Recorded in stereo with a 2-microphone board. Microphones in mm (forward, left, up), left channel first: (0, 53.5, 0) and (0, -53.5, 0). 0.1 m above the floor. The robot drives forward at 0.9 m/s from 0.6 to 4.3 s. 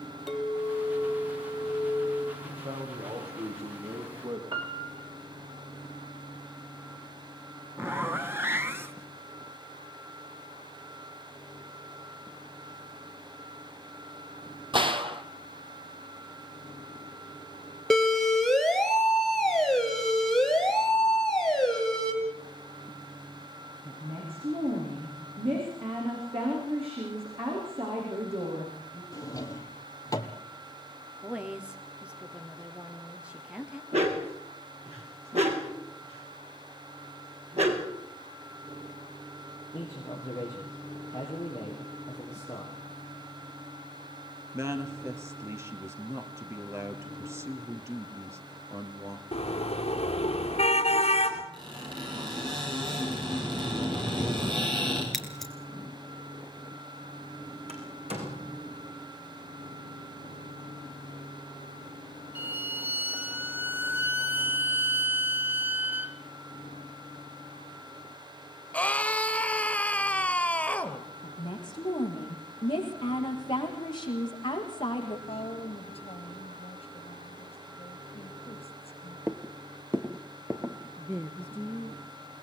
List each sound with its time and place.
0.3 s a clink: centre (ahead or behind), 3 m; by 2.3 s 5° left (ahead or behind), 1.4 m
2.4 s a man speaking: 75° right (ahead or behind), 8.5 m; by 4.4 s 80° right, 8.5 m
4.5 s a piano: 55° right (ahead or behind), 3.5 m
7.8 s a zipper: 20° right (ahead or behind), 1.4 m
14.7 s a gunshot: 50° right (ahead or behind), 1.2 m
17.9 s a siren: 5° left (ahead or behind), 2.5 m
23.9 s a woman speaking: 65° right (ahead or behind), 8 m
29.1 s a drawer: 30° left (ahead or behind), 2 m
31.2 s a woman speaking: 10° right (ahead or behind), 2.5 m
33.9 s a dog barking: 85° right, 7 m
39.7 s a man speaking: 25° left (ahead or behind), 5.5 m
44.5 s a woman speaking: 25° right (ahead or behind), 2.5 m
49.3 s a car horn: 70° left (ahead or behind), 3.5 m
51.5 s a squeak: 50° right (ahead or behind), 9.5 m
55.1 s scissors: centre (ahead or behind), 3.5 m
57.7 s a door slam: 75° right (ahead or behind), 6.5 m
62.4 s a violin: 20° right (ahead or behind), 0.9 m
68.7 s a scream: 15° left (ahead or behind), 1.5 m
71.2 s a woman speaking: 45° left (ahead or behind), 6 m
75.3 s a woman speaking: 65° left (ahead or behind), 3 m
79.3 s footsteps: 20° right (ahead or behind), 1.7 m; by 80.8 s 25° right (ahead or behind), 2.5 m
81.0 s a woman speaking: 20° right (ahead or behind), 1.2 m